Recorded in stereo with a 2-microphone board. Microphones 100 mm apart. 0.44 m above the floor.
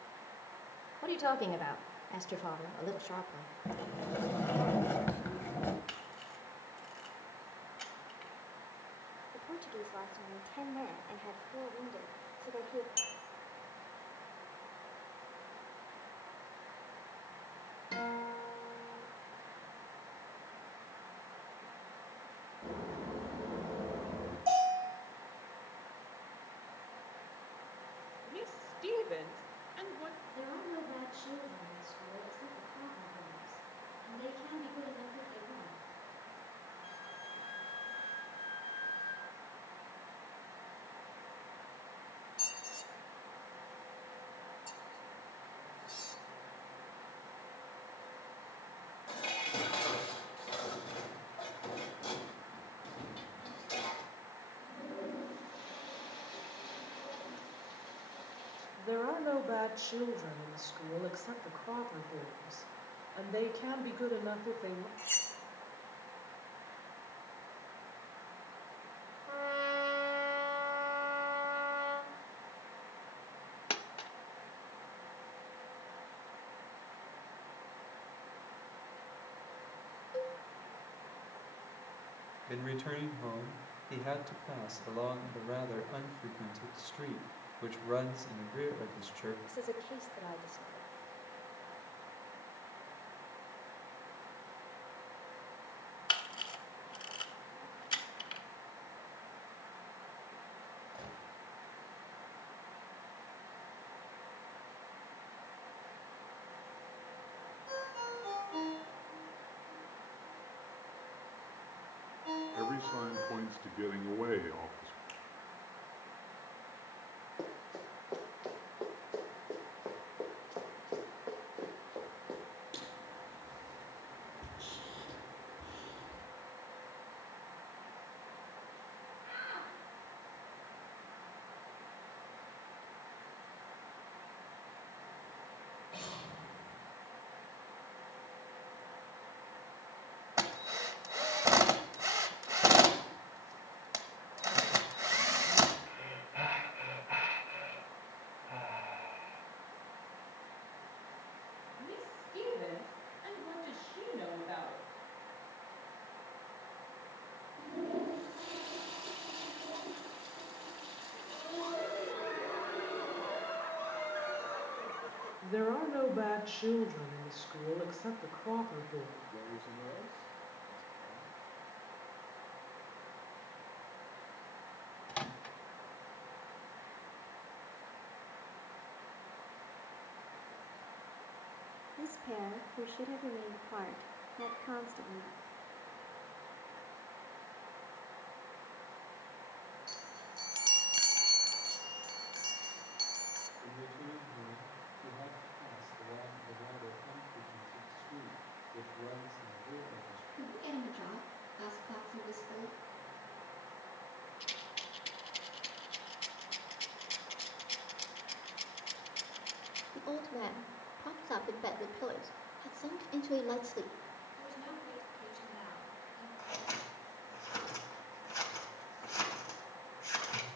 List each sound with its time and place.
1.0 s a woman speaking: 30° left (ahead or behind), 1.1 m
3.6 s a sliding door: 25° left (ahead or behind), 0.8 m
5.9 s a camera shutter: 5° left (ahead or behind), 2 m
9.3 s a woman speaking: 15° right (ahead or behind), 0.9 m
13.0 s a clink: 70° left (ahead or behind), 1.4 m
17.9 s a guitar: 60° left (ahead or behind), 3.5 m
22.6 s a door slam: 35° right (ahead or behind), 6.5 m
24.5 s a bell: 55° right (ahead or behind), 9.5 m
28.3 s a woman speaking: centre (ahead or behind), 1.0 m
30.3 s a woman speaking: 40° right (ahead or behind), 5 m
36.8 s a flute: 75° left (ahead or behind), 1.6 m
42.4 s a squeak: 55° left (ahead or behind), 1.0 m
49.1 s dishes clattering: 70° left (ahead or behind), 1.6 m
54.6 s a toilet flushing: 55° left (ahead or behind), 2.0 m
58.8 s a woman speaking: 35° right (ahead or behind), 1.6 m
65.0 s cutlery clinking: 25° left (ahead or behind), 1.5 m
69.3 s a trumpet: 40° right (ahead or behind), 1.8 m
73.7 s a dropped coin: 65° left (ahead or behind), 0.5 m
80.1 s a cowbell: 50° left (ahead or behind), 1.8 m
82.5 s a man speaking: 5° right (ahead or behind), 1.8 m
89.4 s a woman speaking: 50° left (ahead or behind), 1.2 m
96.1 s a camera shutter: 55° left (ahead or behind), 1.1 m
100.9 s a gunshot: 55° right (ahead or behind), 2.5 m
107.7 s a ringtone: 65° right (ahead or behind), 9 m
112.5 s a man speaking: 20° right (ahead or behind), 0.8 m
115.1 s a finger snap: 75° left (ahead or behind), 3 m
117.4 s running footsteps: centre (ahead or behind), 4 m; by 122.4 s 40° right (ahead or behind), 3.5 m
122.7 s writing: 40° right (ahead or behind), 9 m
129.2 s a shout: 35° right (ahead or behind), 7.5 m
135.9 s an explosion: 55° left (ahead or behind), 4 m
140.4 s a drill: 30° right (ahead or behind), 1.2 m
145.9 s breathing: 20° right (ahead or behind), 1.6 m
151.8 s a woman speaking: 30° right (ahead or behind), 3.5 m
157.6 s a toilet flushing: 80° right, 0.8 m
161.1 s laughter: 25° left (ahead or behind), 2 m
165.4 s a woman speaking: 5° left (ahead or behind), 1.4 m
169.2 s a man speaking: 45° left (ahead or behind), 3.5 m
175.1 s a microwave: 15° left (ahead or behind), 0.7 m
182.0 s a woman speaking: 20° right (ahead or behind), 0.9 m
184.4 s a flute: 65° right (ahead or behind), 4 m
189.9 s a chime: 60° right (ahead or behind), 0.9 m
193.6 s a man speaking: 45° right (ahead or behind), 9.5 m
200.4 s a woman speaking: 40° right (ahead or behind), 7.5 m
204.4 s a rattle: 90° left, 1.1 m
209.9 s a woman speaking: 45° left (ahead or behind), 1.2 m
214.4 s a woman speaking: 50° left (ahead or behind), 5 m
216.4 s scissors: 35° left (ahead or behind), 2.5 m